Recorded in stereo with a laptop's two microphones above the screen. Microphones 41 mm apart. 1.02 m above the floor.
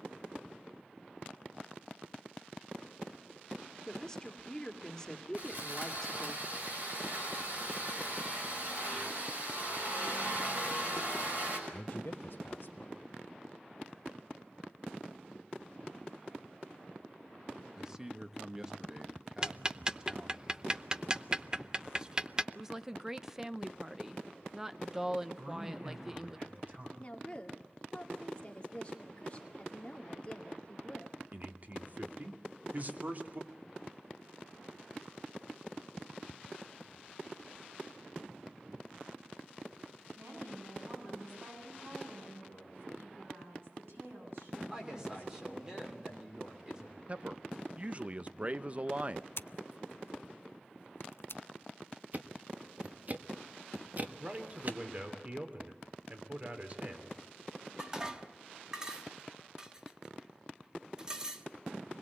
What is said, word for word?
But Mister Peterkin said he didn't like to go. Where'd you get this passport? I see her come yesterday in a cab in town. It was like a great family party, not dull and quiet like the English. Now Rude, while pleased at his wish for the cushion, had no idea that he would. In eighteen fifty, his first book. I guess I'd show him that New York isn't. Pepper, usually as brave as a lion. Running to the window, he opened it and put out his head.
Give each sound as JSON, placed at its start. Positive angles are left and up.
{"t": 3.9, "sound": "a woman speaking", "side_deg": 15, "distance_m": 2.0}
{"t": 5.3, "sound": "sawing", "side_deg": -50, "distance_m": 5.5}
{"t": 11.7, "sound": "a man speaking", "side_deg": 60, "distance_m": 0.8}
{"t": 17.8, "sound": "a man speaking", "side_deg": -15, "distance_m": 1.8}
{"t": 19.4, "sound": "ticking", "side_deg": -20, "distance_m": 0.6}
{"t": 22.6, "sound": "a woman speaking", "side_deg": -10, "distance_m": 0.8}
{"t": 25.4, "sound": "a man speaking", "side_deg": -45, "distance_m": 7.0}
{"t": 27.0, "sound": "a woman speaking", "side_deg": 30, "distance_m": 2.5}
{"t": 31.3, "sound": "a man speaking", "side_deg": -45, "distance_m": 2.5}
{"t": 40.2, "sound": "a woman speaking", "side_deg": -70, "distance_m": 9.5}
{"t": 44.7, "sound": "a woman speaking", "side_deg": -20, "distance_m": 3.5}
{"t": 47.1, "sound": "a man speaking", "side_deg": -35, "distance_m": 0.7}
{"t": 49.4, "sound": "scissors", "side_deg": 80, "distance_m": 0.5}
{"t": 52.1, "sound": "ticking", "side_deg": -45, "distance_m": 1.2}
{"t": 54.2, "sound": "a man speaking", "side_deg": -35, "distance_m": 3.5}
{"t": 57.8, "sound": "dishes clattering", "side_deg": -20, "distance_m": 1.1}